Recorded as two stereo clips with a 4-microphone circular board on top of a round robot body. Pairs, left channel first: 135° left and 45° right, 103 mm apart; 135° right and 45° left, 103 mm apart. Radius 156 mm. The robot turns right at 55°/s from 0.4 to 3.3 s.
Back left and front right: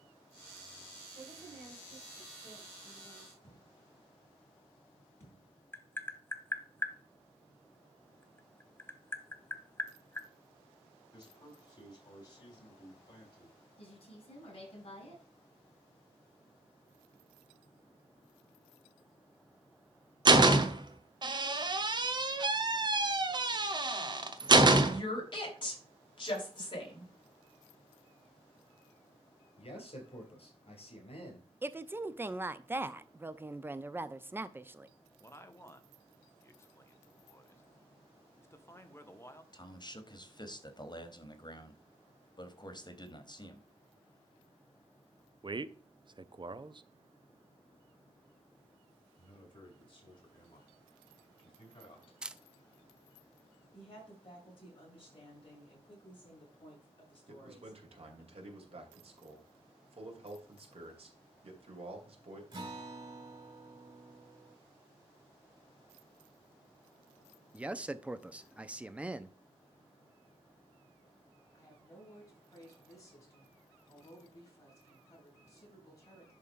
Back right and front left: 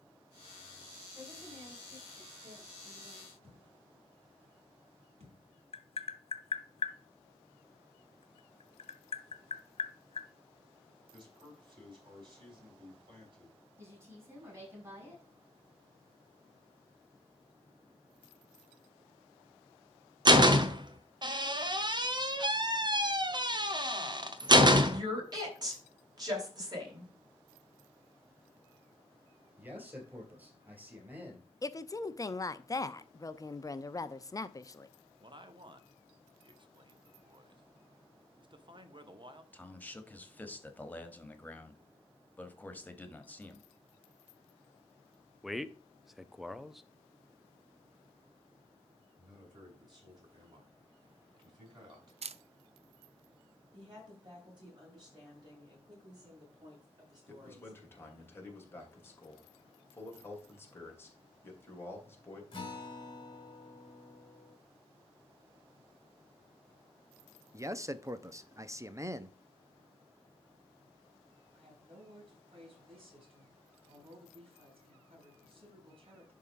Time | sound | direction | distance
1.1 | a woman speaking | 20° right | 6 m
3.4 | a thud | 70° left | 3 m
5.7 | tapping | 155° right | 1.2 m
11.1 | a man speaking | 85° left | 5 m
13.8 | a woman speaking | 105° left | 6 m
20.2 | a door slam | straight ahead | 1.2 m
24.9 | a woman speaking | 95° left | 3.5 m
29.6 | a man speaking | 115° left | 4.5 m
31.6 | a woman speaking | 105° right | 0.9 m
35.2 | a man speaking | 75° left | 1.4 m
39.5 | a man speaking | 155° left | 1.7 m
45.4 | a man speaking | 40° right | 0.8 m
49.2 | a man speaking | 95° left | 5 m
52.2 | a camera shutter | 35° left | 0.5 m
53.7 | a woman speaking | 95° left | 5.5 m
57.3 | a man speaking | 65° right | 3 m
62.5 | a guitar | 90° right | 4 m
67.5 | a man speaking | 20° left | 0.9 m
71.5 | a woman speaking | 80° left | 5.5 m